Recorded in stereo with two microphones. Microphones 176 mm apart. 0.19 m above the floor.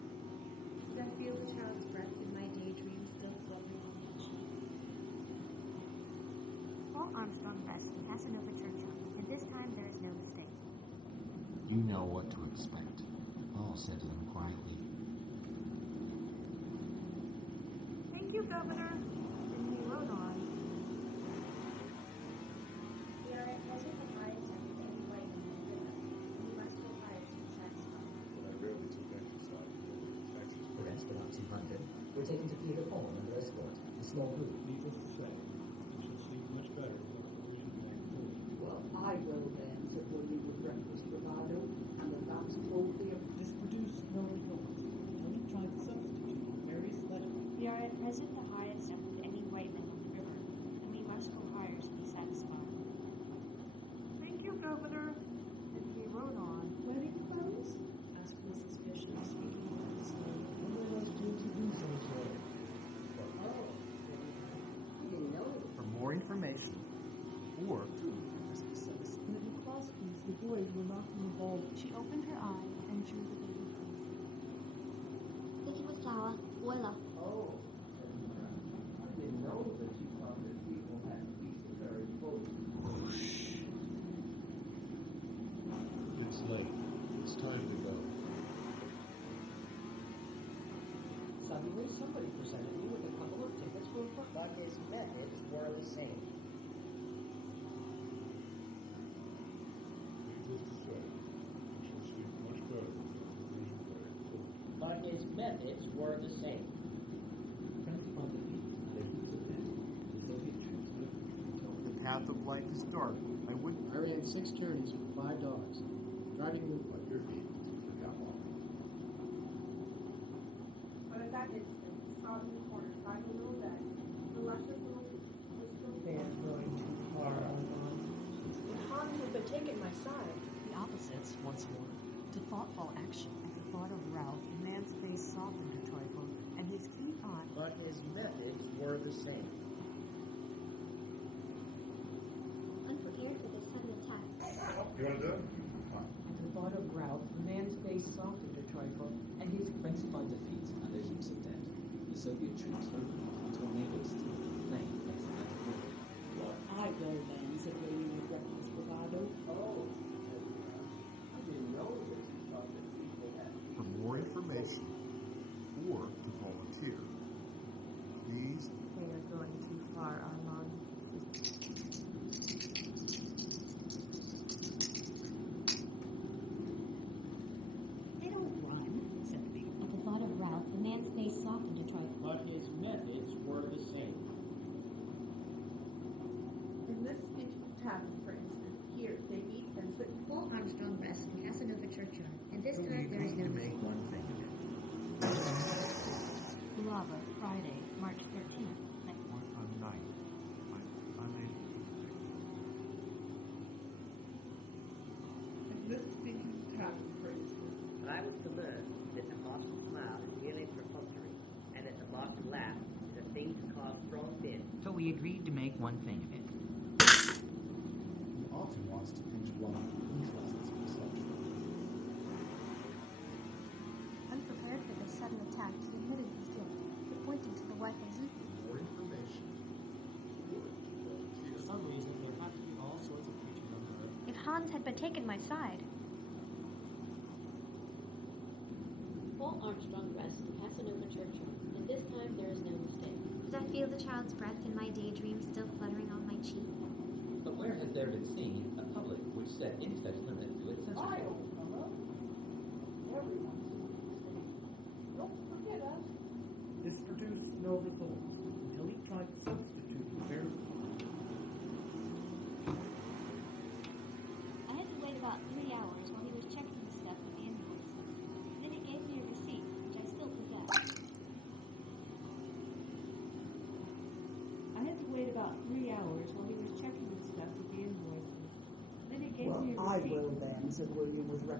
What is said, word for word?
Did I feel the child's breath in my daydream still floating? Paul Armstrong rests in Casanova Churchyard, and this time there is no mistake. You know what to expect, Paul said to them quietly. Thank you, Governor. And he rode on. We are intending to hide everything white in the business. We must go hide some checks from. Well, I really took exercise. The rest, about two hundred, were taken to Theatre Hall under escort, a small group. Needless to say, we should sleep much better than we should be on board. Well, I will then, said William with reckless bravado, and the lamps told me of... This produced no results. Only tried to substitute Mary's letter. We are at present to hire except with any white men on the river, and we must go higher to be satisfied. Thank you, Governor. And he rode on. Wedding clothes? Asked Missus Fisher, speaking nervously. For more information, or Little Crosby's, the boys were knocking the ball. She opened her eyes and drew the baby close. Little flower, boiler. Oh, I didn't know that you thought that people had to be so very close. Whoosh. It's late. It's time to go. Suddenly, somebody presented me with a couple of tickets for a book. But his methods were the same. Needless to say, we shall sleep much better than we should. But his methods were the same. The path of life is dark. I wouldn't. I ran six journeys with five dogs. Driving with what your feet. I got one. But at that instant, saw in the corner, by the little bed, the luscious little was still there, growing too far on. Tommy had but taken my side. The opposites, once more, to thoughtful action. At the thought of Ralph, the man's face softened a trifle, and his keen eye. But his methods were the same. Unprepared for this sudden attack. You want to do it? At the thought of Ralph, the man's face softened a trifle, and his principal defeat and their use of death. The Soviet troops opened tornadoes through the plane next to the building. Well, I go then, said William with reckless bravado. Oh, I didn't know that you thought that people had to. For more information, or to volunteer, please. They are going too far, Armand. Ralph, the man's face softened a trifle. But his methods were the same. In this ancient tavern, for instance, here they meet and sit. Paul Armstrong rests in Casanova Churchyard, and this time there is no mistake. Make one thing of it. Bulava, Friday, March thirteenth. What a night. I'm unable to think. In this ancient tavern, for instance. But I was to learn that the master smile is merely perfunctory, and that the master laugh is a thing to cause strong men. So we agreed to make one thing of it. He often wants to pinch one of the interests of such. Unprepared for this sudden attack, he admitted his guilt, but pointing to the wife of Zuki. More information. For some reason, there have to be all sorts of creatures on Earth. If Hans had but taken my side. Paul Armstrong rests in Casanova Churchyard, and this time there is no mistake. Did I feel the child's breath in my daydream still fluttering on my cheek? But where has there been seen a public which set any such limit to its censorship? I don't know. Everyone's in the Don't forget us. This produced no results until he tried to substitute for very. I had to wait about three hours while he was checking the stuff with the invoices. Then he gave me a receipt, which I still possess. I had to wait about three hours while he was checking the stuff with the invoices. Then he gave well, me a receipt. I will then, said William with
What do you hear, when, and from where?
0.9 s a woman speaking: 55° left (ahead or behind), 3.5 m; by 4.5 s 30° left (ahead or behind), 3 m
6.9 s a woman speaking: 15° right (ahead or behind), 1.2 m
11.7 s a man speaking: 25° right (ahead or behind), 1.6 m
18.1 s a woman speaking: 15° right (ahead or behind), 2.5 m
23.2 s a woman speaking: 40° right (ahead or behind), 8 m
28.4 s a man speaking: 20° left (ahead or behind), 4 m
30.8 s a man speaking: 55° right (ahead or behind), 9.5 m
34.6 s a man speaking: 40° left (ahead or behind), 2.5 m
38.6 s a woman speaking: 60° right (ahead or behind), 7 m
43.4 s a man speaking: 35° left (ahead or behind), 4 m
47.6 s a woman speaking: 40° left (ahead or behind), 1.7 m
54.2 s a woman speaking: 10° right (ahead or behind), 1.9 m
56.8 s a woman speaking: 45° right (ahead or behind), 1.6 m
60.6 s a man speaking: 25° left (ahead or behind), 5 m
63.4 s a woman speaking: 75° left (ahead or behind), 4.5 m
65.8 s a man speaking: 15° right (ahead or behind), 1.0 m
68.0 s a woman speaking: 20° right (ahead or behind), 7.5 m
69.3 s a woman speaking: 20° right (ahead or behind), 1.9 m
71.8 s a woman speaking: centre (ahead or behind), 1.1 m
75.7 s a woman speaking: 25° right (ahead or behind), 1.5 m
77.2 s a woman speaking: 25° right (ahead or behind), 6 m
82.7 s a whoosh: 40° right (ahead or behind), 9 m
86.2 s a man speaking: 25° left (ahead or behind), 3 m
91.4 s a man speaking: 30° right (ahead or behind), 5 m
94.3 s a man speaking: 20° left (ahead or behind), 5 m
100.2 s a man speaking: 45° right (ahead or behind), 4.5 m
104.8 s a man speaking: 25° right (ahead or behind), 5 m
107.9 s a man speaking: 10° right (ahead or behind), 5 m
111.8 s a man speaking: 20° right (ahead or behind), 1.1 m
113.9 s a man speaking: 30° right (ahead or behind), 2 m
116.9 s a man speaking: 55° right (ahead or behind), 9 m
121.1 s a woman speaking: 30° right (ahead or behind), 9 m
126.0 s a woman speaking: 70° right (ahead or behind), 5 m
128.7 s a woman speaking: 5° right (ahead or behind), 6.5 m
130.6 s a man speaking: centre (ahead or behind), 1.4 m
133.4 s a woman speaking: 15° left (ahead or behind), 1.2 m
137.6 s a man speaking: 25° left (ahead or behind), 3 m
142.9 s a woman speaking: 30° left (ahead or behind), 3 m
144.4 s a bicycle bell: 60° right (ahead or behind), 7 m
146.3 s a woman speaking: 25° right (ahead or behind), 7 m
149.8 s a man speaking: 10° right (ahead or behind), 6 m
156.3 s a woman speaking: 35° right (ahead or behind), 3 m
159.5 s a woman speaking: 55° right (ahead or behind), 7.5 m
163.8 s a man speaking: 20° right (ahead or behind), 1.5 m
169.0 s a woman speaking: 15° right (ahead or behind), 2.0 m
171.3 s typing on a keyboard: 30° right (ahead or behind), 8 m
178.2 s a woman speaking: 45° left (ahead or behind), 1.6 m
179.8 s a woman speaking: 30° right (ahead or behind), 1.4 m
182.2 s a man speaking: 30° right (ahead or behind), 1.6 m
186.9 s a woman speaking: 30° right (ahead or behind), 7 m
190.3 s a woman speaking: 55° right (ahead or behind), 3.5 m
192.7 s a man speaking: 60° left (ahead or behind), 3 m
195.2 s sawing: 20° right (ahead or behind), 6.5 m
196.8 s a woman speaking: 10° left (ahead or behind), 1.4 m
199.2 s a man speaking: 15° right (ahead or behind), 1.3 m
205.7 s a woman speaking: 65° right (ahead or behind), 4 m
208.0 s a man speaking: 10° left (ahead or behind), 3.5 m
214.8 s a man speaking: 5° right (ahead or behind), 1.9 m
217.0 s breaking glass: centre (ahead or behind), 1.6 m
218.3 s a man speaking: 20° left (ahead or behind), 4 m
224.3 s a woman speaking: 20° right (ahead or behind), 1.1 m
228.4 s a man speaking: centre (ahead or behind), 3 m
231.5 s a man speaking: 35° right (ahead or behind), 1.9 m
234.3 s a woman speaking: 5° left (ahead or behind), 1.1 m
239.4 s a woman speaking: 25° left (ahead or behind), 4.5 m
243.5 s a woman speaking: 5° left (ahead or behind), 2.5 m
247.4 s a man speaking: 25° right (ahead or behind), 6 m
250.8 s a woman speaking: 25° right (ahead or behind), 10 m
256.8 s a man speaking: 10° right (ahead or behind), 5 m
259.5 s a cupboard door: 5° right (ahead or behind), 0.5 m
264.7 s a woman speaking: 35° right (ahead or behind), 1.4 m
270.7 s a splash: 20° right (ahead or behind), 0.9 m
274.8 s a woman speaking: 40° left (ahead or behind), 1.4 m
279.4 s a woman speaking: 20° right (ahead or behind), 5 m